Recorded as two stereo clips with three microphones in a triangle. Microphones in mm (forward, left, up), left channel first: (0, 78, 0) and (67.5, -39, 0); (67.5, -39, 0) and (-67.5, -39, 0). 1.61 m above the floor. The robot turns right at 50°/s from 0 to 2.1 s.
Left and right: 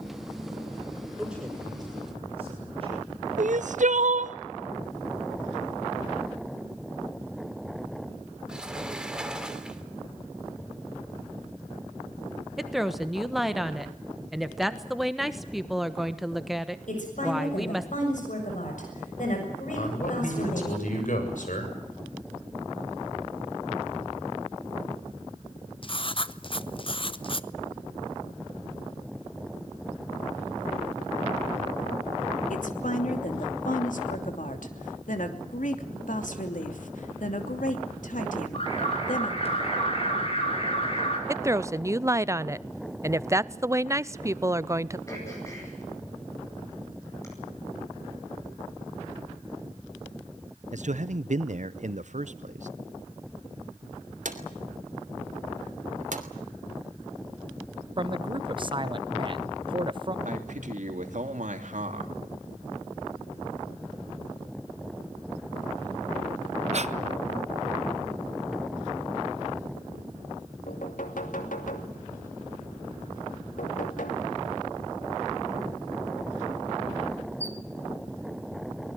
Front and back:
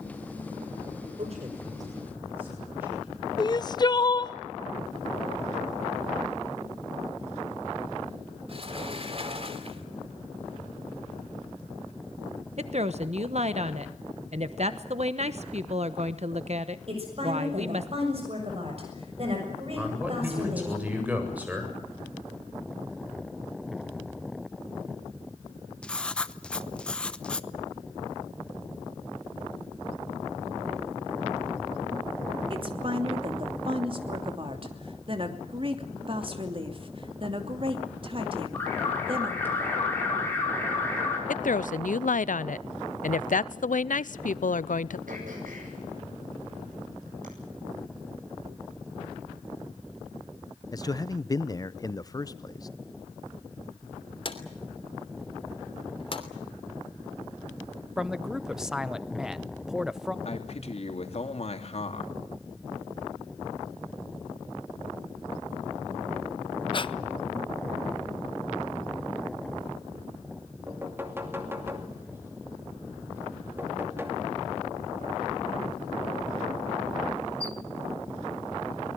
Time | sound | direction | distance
1.2 | a man speaking | 150° right | 6 m
3.4 | crying | 55° right | 0.7 m
8.5 | a sliding door | 145° right | 2 m
12.6 | a woman speaking | 150° right | 1.1 m
16.9 | a woman speaking | 140° left | 6.5 m
19.8 | a man speaking | 100° left | 7.5 m
25.8 | writing | 80° left | 0.8 m
32.5 | a woman speaking | 135° left | 3 m
38.5 | an alarm | 75° left | 6 m
41.3 | a woman speaking | 10° left | 0.6 m
45.1 | throat clearing | 170° right | 9.5 m
50.7 | a man speaking | 60° right | 0.8 m
54.2 | a drawer | 45° right | 3 m
58.0 | a man speaking | 95° right | 0.7 m
60.2 | a man speaking | 40° right | 2.5 m
66.7 | breathing | 45° right | 0.7 m
70.7 | knocking | 110° left | 2.5 m
77.4 | a squeak | 80° left | 1.5 m